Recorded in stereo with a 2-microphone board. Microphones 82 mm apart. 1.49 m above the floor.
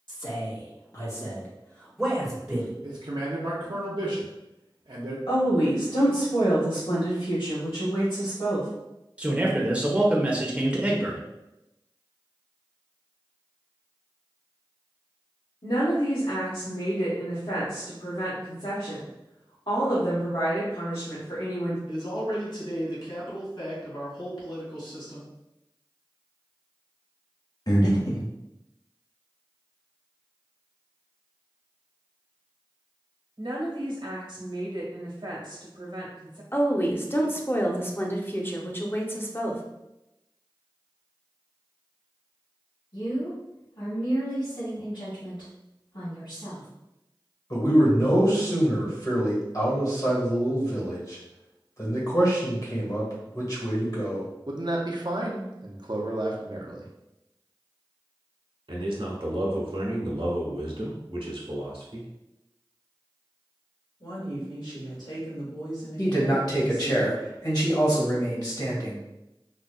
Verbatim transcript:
Say, I said, where's Billy? It's commanded by Colonel Bishop, and it... Oh, Louise, don't spoil the splendid future which awaits us both. Soon after this, a welcome message came to Egbert. None of these acts made it an offense to prevent conception. All of them provided punishment for anyone. It is already today the capital fact of our whole political system. None of these acts made it an offense to prevent conception. Oh, Louise, don't spoil the splendid future which awaits us both. You are merely sitting in judgment on yourself. But we were no sooner fairly out of sight of the little village than the question came up which way to go. Wouldn't that be fine? And Clover laughed merrily. And is not the love of learning the love of wisdom, which is philosophy? One evening she had taken the boys in. He did not take a chair, and she also remained standing.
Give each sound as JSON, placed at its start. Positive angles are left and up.
{"t": 0.1, "sound": "a man speaking", "side_deg": 70, "distance_m": 1.3}
{"t": 2.8, "sound": "a man speaking", "side_deg": -75, "distance_m": 0.8}
{"t": 5.3, "sound": "a woman speaking", "side_deg": 75, "distance_m": 1.5}
{"t": 9.2, "sound": "a man speaking", "side_deg": -15, "distance_m": 0.8}
{"t": 15.6, "sound": "a woman speaking", "side_deg": 70, "distance_m": 1.0}
{"t": 21.9, "sound": "a man speaking", "side_deg": 70, "distance_m": 1.9}
{"t": 27.7, "sound": "breathing", "side_deg": 45, "distance_m": 0.6}
{"t": 33.4, "sound": "a woman speaking", "side_deg": -65, "distance_m": 1.4}
{"t": 36.5, "sound": "a woman speaking", "side_deg": 25, "distance_m": 0.6}
{"t": 42.9, "sound": "a woman speaking", "side_deg": 75, "distance_m": 1.8}
{"t": 47.5, "sound": "a man speaking", "side_deg": 45, "distance_m": 1.4}
{"t": 54.5, "sound": "a man speaking", "side_deg": -55, "distance_m": 0.7}
{"t": 58.7, "sound": "a man speaking", "side_deg": -85, "distance_m": 1.3}
{"t": 64.0, "sound": "a woman speaking", "side_deg": 75, "distance_m": 1.8}
{"t": 66.0, "sound": "a man speaking", "side_deg": 50, "distance_m": 1.5}